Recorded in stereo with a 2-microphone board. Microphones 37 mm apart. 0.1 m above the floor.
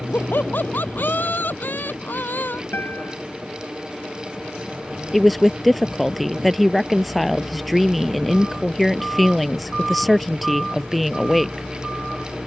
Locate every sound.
0.1 s laughter: 65° left (ahead or behind)
2.7 s a guitar: 65° left (ahead or behind)
5.1 s a woman speaking: centre (ahead or behind)